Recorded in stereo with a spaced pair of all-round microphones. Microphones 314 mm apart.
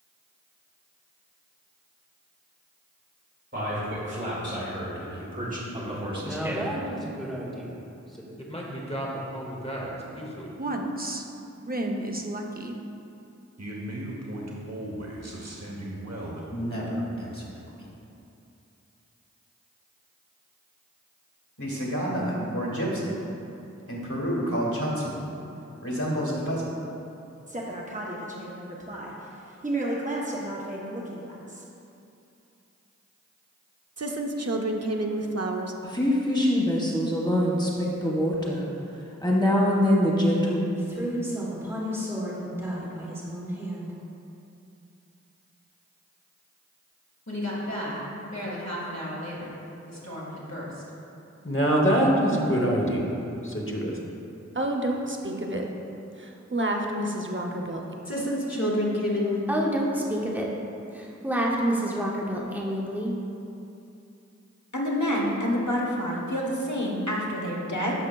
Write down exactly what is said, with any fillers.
Five quick flaps I heard, and he perched on the horse's Now head. that is a good idea. So it might be got upon the guards easily. Once, Rin is lucky. He had made a point always of standing well. Never answer the question. The Sagana, or gypsy, in Peru called Chansu, resembles the peasant. Stepan Arkadyevich made no reply. He merely glanced at Matvey the looking-glass. Sissin's children came in with flowers. A few fishing vessels alone speck the water, and now and then the gentle threw himself upon his sword and died by his own hand. When he got back, barely half an hour later, the storm had burst. Now that is a good idea, said Judith. Oh, don't speak of it, laughed Missus Rockerbilt. Sissin's children came in with Oh, don't speak of it, laughed Missus Rockerbilt amiably. And the men and the butterfly feel the same after they are dead?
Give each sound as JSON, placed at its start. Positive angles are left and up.
{"t": 3.5, "sound": "a man speaking", "side_deg": -45, "distance_m": 2.5}
{"t": 6.2, "sound": "a woman speaking", "side_deg": 0, "distance_m": 1.3}
{"t": 8.4, "sound": "a man speaking", "side_deg": 20, "distance_m": 0.7}
{"t": 10.6, "sound": "a woman speaking", "side_deg": -30, "distance_m": 0.5}
{"t": 13.6, "sound": "a man speaking", "side_deg": -60, "distance_m": 0.8}
{"t": 16.5, "sound": "a man speaking", "side_deg": 45, "distance_m": 1.5}
{"t": 21.6, "sound": "a man speaking", "side_deg": 80, "distance_m": 1.7}
{"t": 27.5, "sound": "a woman speaking", "side_deg": -25, "distance_m": 0.7}
{"t": 34.0, "sound": "a woman speaking", "side_deg": -55, "distance_m": 0.5}
{"t": 35.8, "sound": "a woman speaking", "side_deg": 15, "distance_m": 0.7}
{"t": 40.8, "sound": "a woman speaking", "side_deg": -10, "distance_m": 1.6}
{"t": 47.3, "sound": "a woman speaking", "side_deg": 65, "distance_m": 1.7}
{"t": 51.5, "sound": "a woman speaking", "side_deg": 45, "distance_m": 0.9}
{"t": 54.5, "sound": "a woman speaking", "side_deg": -40, "distance_m": 0.6}
{"t": 58.0, "sound": "a woman speaking", "side_deg": 55, "distance_m": 1.4}
{"t": 59.5, "sound": "a woman speaking", "side_deg": -5, "distance_m": 0.6}
{"t": 64.7, "sound": "a woman speaking", "side_deg": 75, "distance_m": 1.0}